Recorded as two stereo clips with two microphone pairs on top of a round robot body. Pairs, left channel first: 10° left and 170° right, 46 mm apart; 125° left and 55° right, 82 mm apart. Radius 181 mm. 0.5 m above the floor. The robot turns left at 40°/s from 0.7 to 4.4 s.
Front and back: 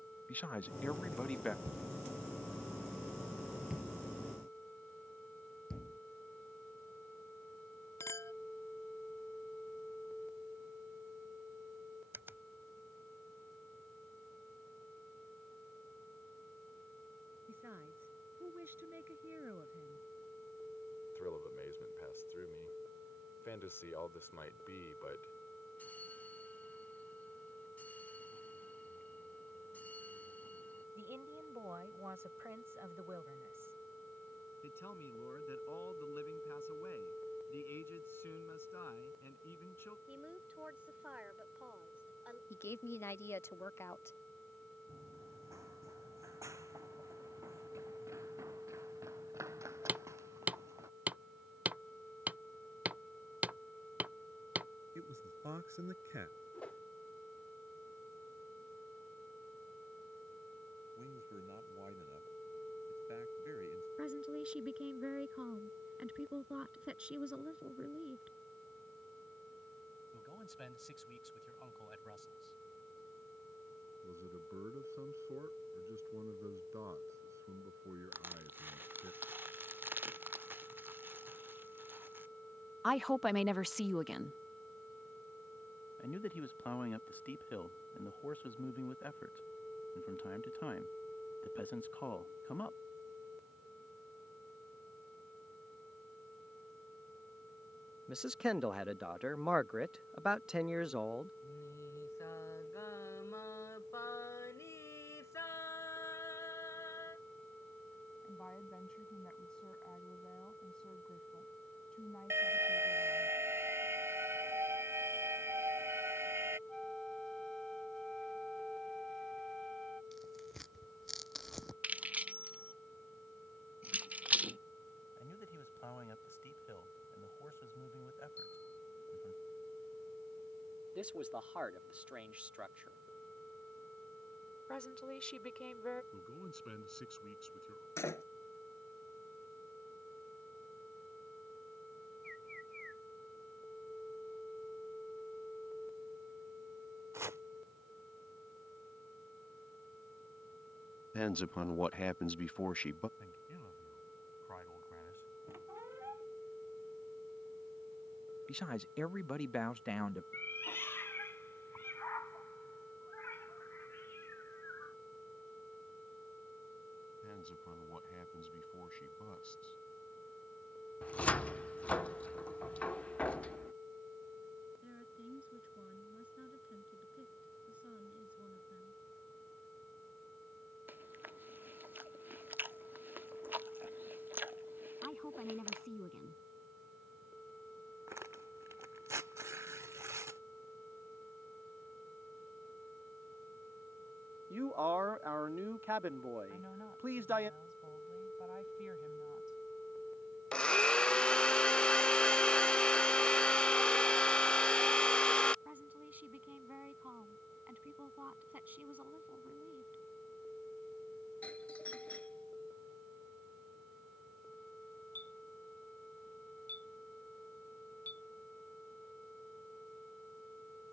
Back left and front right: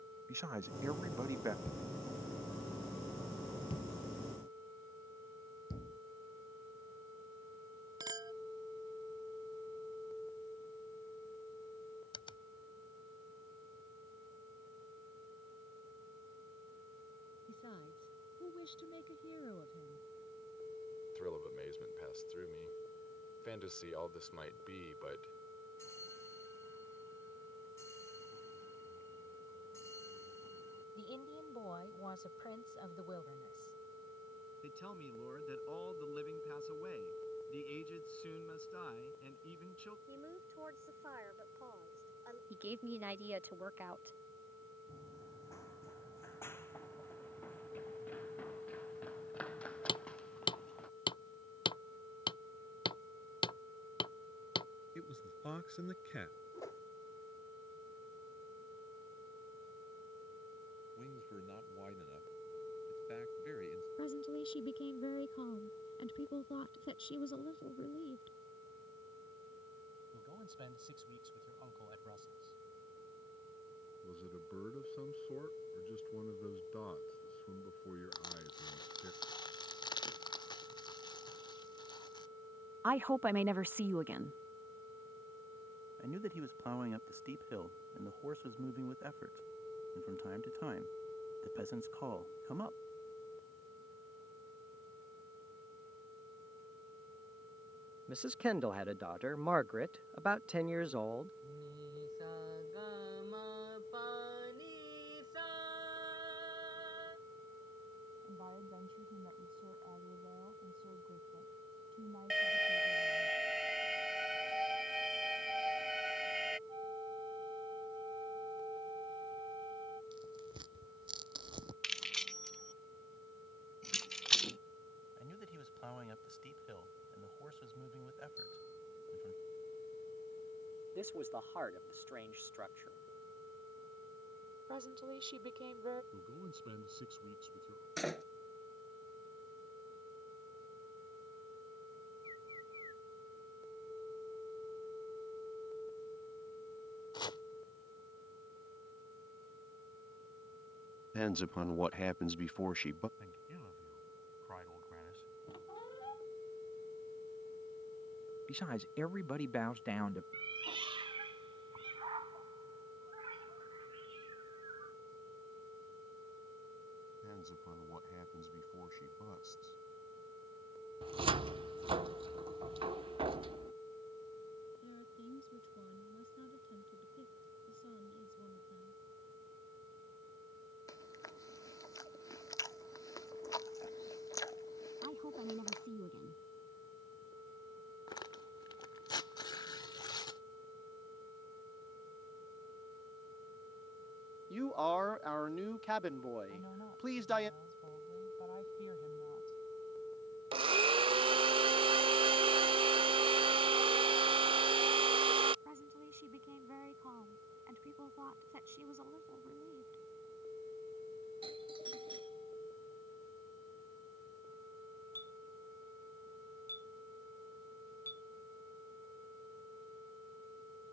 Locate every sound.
0.3 s a man speaking: 25° right; by 1.6 s 60° right
1.6 s a thud: 165° right; by 6.0 s 85° left
8.0 s a clink: 10° right
12.1 s a finger snap: 145° left
17.5 s a woman speaking: 150° left
21.1 s a man speaking: 50° left
25.8 s a bell: 70° left
30.9 s a woman speaking: 155° left
34.6 s a man speaking: 50° left
40.1 s a woman speaking: 110° right
42.5 s a woman speaking: 10° left
44.9 s running footsteps: 175° left; by 50.9 s 155° right
49.9 s hammering: 135° left
55.0 s a man speaking: 150° right
56.5 s a whoosh: 75° left
61.0 s a man speaking: 150° right
64.0 s a woman speaking: 120° left
70.1 s a man speaking: 75° right
74.0 s a man speaking: 155° right
78.1 s crushing: 150° left
82.8 s a woman speaking: 85° right
86.0 s a man speaking: 15° right
98.1 s a man speaking: 115° right
101.4 s singing: 15° right
108.2 s a woman speaking: 65° right
112.3 s an alarm: 140° right
116.7 s a flute: 70° right
120.1 s tearing paper: 75° right
121.8 s keys jangling: 150° right
125.2 s a man speaking: 45° left
128.4 s a bell: 70° left
130.9 s a man speaking: 110° right
134.7 s a woman speaking: 60° right
136.1 s a man speaking: 70° right
138.0 s a door slam: 40° left
142.2 s a bird: 95° left
147.1 s chopping: 160° left
151.1 s a man speaking: 60° left
153.2 s a man speaking: 55° left
155.5 s a squeak: 160° left
158.5 s a man speaking: 65° left
160.3 s a cat meowing: 30° right
167.2 s a man speaking: 80° left
171.0 s a cupboard door: 55° right
174.8 s a woman speaking: 130° left
180.9 s chewing: 160° left
185.0 s a woman speaking: 75° right
188.1 s tearing paper: 165° left
194.5 s a man speaking: 145° right
196.5 s a woman speaking: 120° left
200.5 s a blender: 60° right
205.7 s a woman speaking: 115° right
211.4 s a doorbell: 50° right
215.2 s a clink: 65° left